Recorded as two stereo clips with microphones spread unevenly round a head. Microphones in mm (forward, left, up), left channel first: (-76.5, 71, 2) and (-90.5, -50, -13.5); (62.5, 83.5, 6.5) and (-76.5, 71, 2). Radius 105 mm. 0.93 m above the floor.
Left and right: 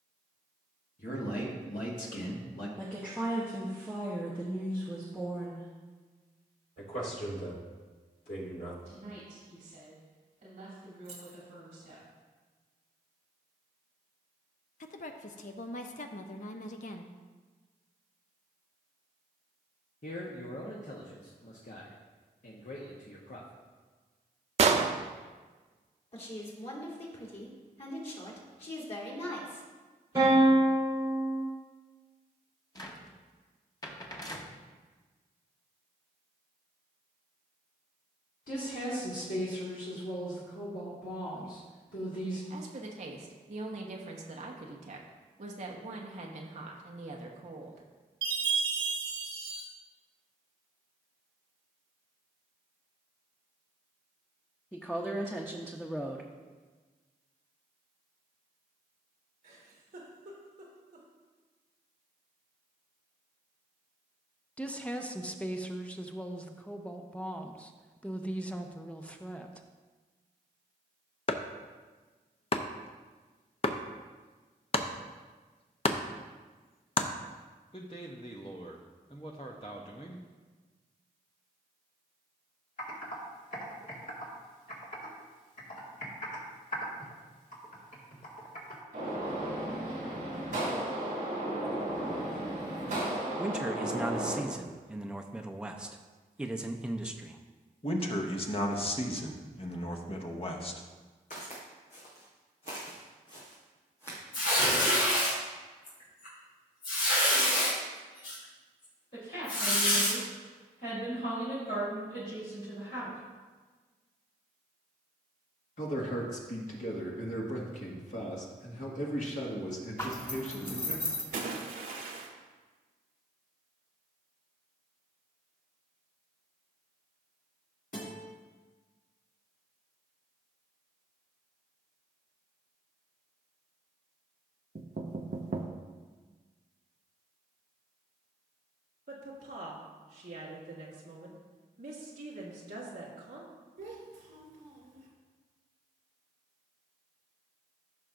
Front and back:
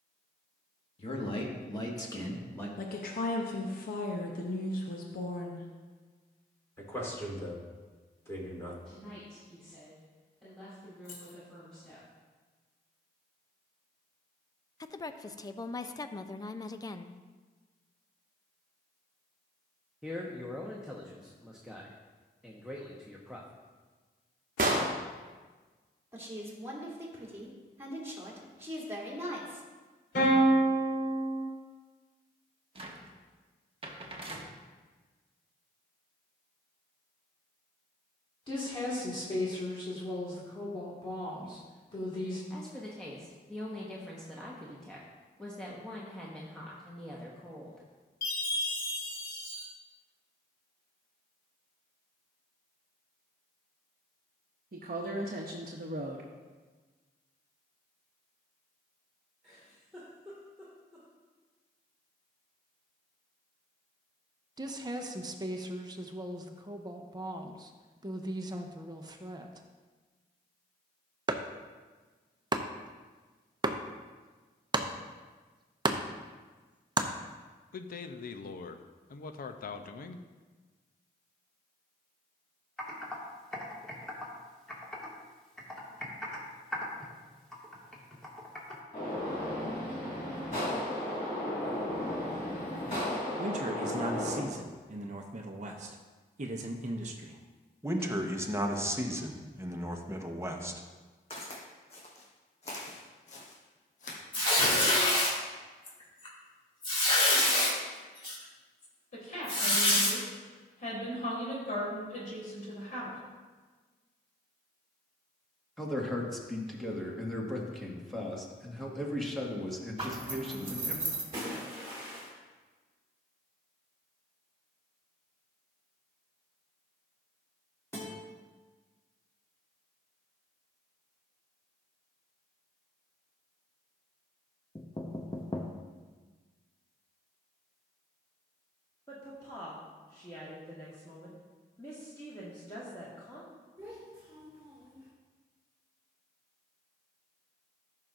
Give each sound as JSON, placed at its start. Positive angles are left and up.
{"t": 1.0, "sound": "a man speaking", "azimuth_deg": 50, "distance_m": 1.6}
{"t": 2.8, "sound": "a woman speaking", "azimuth_deg": 0, "distance_m": 0.7}
{"t": 6.8, "sound": "a man speaking", "azimuth_deg": 75, "distance_m": 3.5}
{"t": 8.8, "sound": "a woman speaking", "azimuth_deg": -85, "distance_m": 3.0}
{"t": 11.1, "sound": "keys jangling", "azimuth_deg": -40, "distance_m": 0.8}
{"t": 14.8, "sound": "a woman speaking", "azimuth_deg": 65, "distance_m": 0.5}
{"t": 20.0, "sound": "a man speaking", "azimuth_deg": 100, "distance_m": 1.0}
{"t": 24.6, "sound": "an explosion", "azimuth_deg": -130, "distance_m": 0.7}
{"t": 26.1, "sound": "a woman speaking", "azimuth_deg": 110, "distance_m": 3.0}
{"t": 30.1, "sound": "a guitar", "azimuth_deg": -25, "distance_m": 4.0}
{"t": 32.8, "sound": "a cupboard door", "azimuth_deg": 145, "distance_m": 1.1}
{"t": 38.5, "sound": "a woman speaking", "azimuth_deg": 60, "distance_m": 1.9}
{"t": 42.5, "sound": "a woman speaking", "azimuth_deg": -85, "distance_m": 1.0}
{"t": 48.2, "sound": "a chime", "azimuth_deg": -45, "distance_m": 1.4}
{"t": 54.7, "sound": "a woman speaking", "azimuth_deg": 165, "distance_m": 0.8}
{"t": 59.4, "sound": "a giggle", "azimuth_deg": -85, "distance_m": 1.8}
{"t": 64.6, "sound": "a woman speaking", "azimuth_deg": 165, "distance_m": 0.6}
{"t": 71.3, "sound": "chopping", "azimuth_deg": 125, "distance_m": 0.7}
{"t": 77.7, "sound": "a man speaking", "azimuth_deg": 15, "distance_m": 0.6}
{"t": 82.8, "sound": "typing on a keyboard", "azimuth_deg": 90, "distance_m": 2.0}
{"t": 88.9, "sound": "a gunshot", "azimuth_deg": -60, "distance_m": 3.0}
{"t": 93.4, "sound": "a man speaking", "azimuth_deg": -175, "distance_m": 0.6}
{"t": 97.8, "sound": "a man speaking", "azimuth_deg": 120, "distance_m": 1.0}
{"t": 101.3, "sound": "footsteps", "azimuth_deg": 50, "distance_m": 3.0}
{"t": 104.3, "sound": "tearing paper", "azimuth_deg": 55, "distance_m": 2.5}
{"t": 109.1, "sound": "a woman speaking", "azimuth_deg": 30, "distance_m": 3.5}
{"t": 115.8, "sound": "a man speaking", "azimuth_deg": 95, "distance_m": 1.7}
{"t": 120.0, "sound": "a zipper", "azimuth_deg": 135, "distance_m": 2.0}
{"t": 121.3, "sound": "a splash", "azimuth_deg": -105, "distance_m": 1.1}
{"t": 127.9, "sound": "a guitar", "azimuth_deg": 75, "distance_m": 3.0}
{"t": 134.8, "sound": "knocking", "azimuth_deg": -65, "distance_m": 0.5}
{"t": 139.1, "sound": "a woman speaking", "azimuth_deg": -70, "distance_m": 1.5}
{"t": 143.8, "sound": "a child speaking", "azimuth_deg": -95, "distance_m": 2.5}